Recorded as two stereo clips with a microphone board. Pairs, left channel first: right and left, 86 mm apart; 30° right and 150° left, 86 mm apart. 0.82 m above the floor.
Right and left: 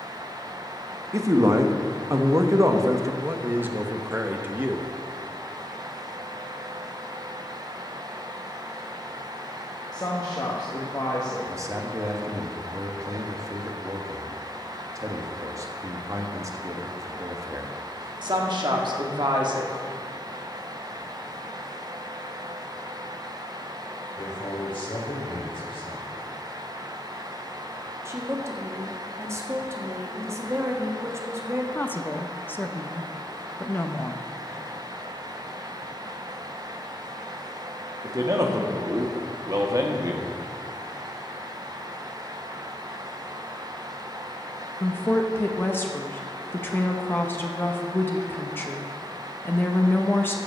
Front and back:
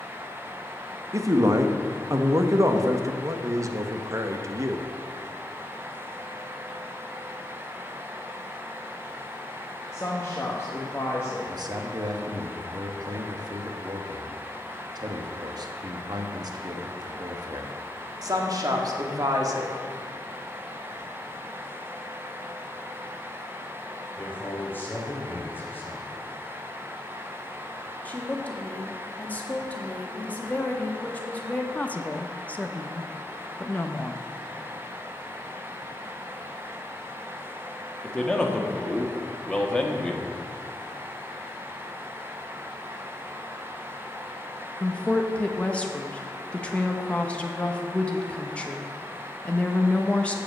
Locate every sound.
1.1 s a man speaking: 120° left, 0.9 m
3.2 s a man speaking: 140° left, 0.9 m
9.9 s a woman speaking: 75° right, 1.3 m
11.4 s a man speaking: 130° left, 1.2 m
18.2 s a woman speaking: 110° left, 1.7 m
24.2 s a man speaking: 95° right, 3.5 m
28.1 s a woman speaking: 40° left, 1.5 m
31.7 s a woman speaking: 75° right, 0.7 m
38.0 s a man speaking: 50° left, 1.5 m
44.8 s a woman speaking: 85° right, 0.9 m